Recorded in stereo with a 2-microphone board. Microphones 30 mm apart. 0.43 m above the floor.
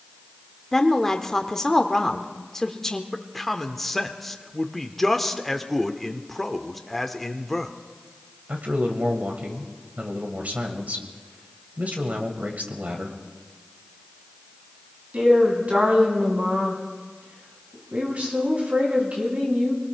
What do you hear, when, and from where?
0.7 s a woman speaking: 15° left (ahead or behind), 0.8 m
3.1 s a man speaking: 5° left (ahead or behind), 0.9 m
8.5 s a man speaking: 60° right (ahead or behind), 2 m
15.1 s a woman speaking: 50° right (ahead or behind), 3.5 m